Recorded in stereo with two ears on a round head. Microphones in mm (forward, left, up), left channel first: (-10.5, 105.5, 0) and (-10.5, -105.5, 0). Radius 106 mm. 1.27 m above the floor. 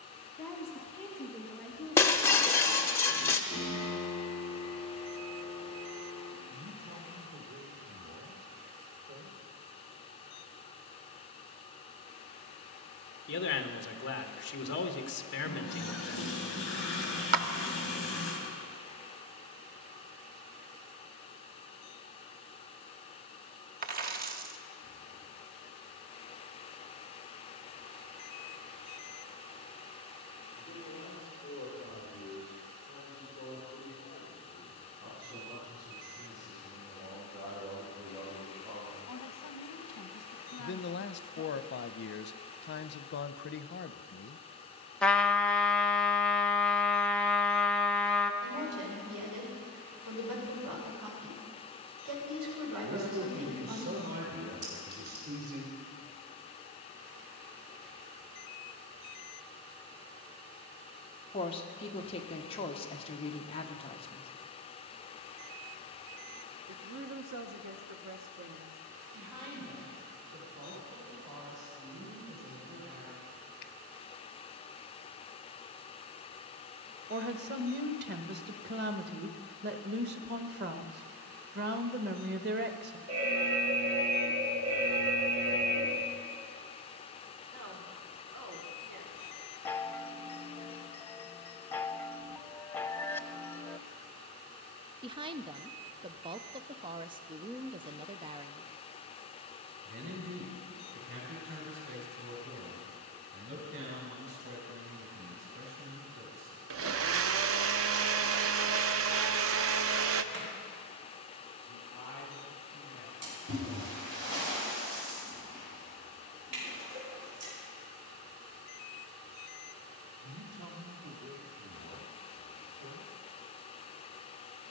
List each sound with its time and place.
0.4 s a woman speaking: 10° left (ahead or behind), 1.6 m
2.0 s breaking glass: 10° left (ahead or behind), 1.0 m
3.5 s a piano: 25° left (ahead or behind), 3 m
6.5 s a man speaking: 60° right (ahead or behind), 1.8 m
13.3 s a man speaking: 50° left (ahead or behind), 1.2 m
15.4 s a running tap: 55° left (ahead or behind), 6.5 m
17.3 s a clap: 40° right (ahead or behind), 0.8 m
23.8 s a dropped coin: 40° right (ahead or behind), 0.9 m
30.6 s a man speaking: 30° left (ahead or behind), 5 m
35.0 s a man speaking: 20° right (ahead or behind), 7 m
39.1 s a woman speaking: 75° left (ahead or behind), 1.2 m
40.6 s a man speaking: 45° left (ahead or behind), 0.6 m
45.0 s a trumpet: 5° left (ahead or behind), 0.7 m
48.4 s a woman speaking: 85° right, 5 m
52.8 s a man speaking: 50° right (ahead or behind), 5 m
54.6 s a clink: 45° right (ahead or behind), 4 m
61.3 s a woman speaking: 25° left (ahead or behind), 1.2 m
66.7 s a woman speaking: 75° right (ahead or behind), 1.0 m
69.1 s a woman speaking: 75° right (ahead or behind), 6 m
73.6 s a finger snap: 60° left (ahead or behind), 0.6 m
77.1 s a woman speaking: 45° right (ahead or behind), 1.1 m
83.1 s an alarm: 80° right, 5.5 m
87.5 s a woman speaking: 70° right (ahead or behind), 3.5 m
89.7 s a chime: 10° left (ahead or behind), 0.5 m
95.0 s a woman speaking: 20° right (ahead or behind), 0.6 m
99.8 s a man speaking: 60° right (ahead or behind), 5 m
106.7 s a blender: 60° right (ahead or behind), 0.6 m
110.3 s chopping: 50° right (ahead or behind), 3.5 m
111.7 s a man speaking: 55° left (ahead or behind), 5 m
113.2 s a splash: 50° right (ahead or behind), 6 m
120.2 s a man speaking: 80° right, 1.8 m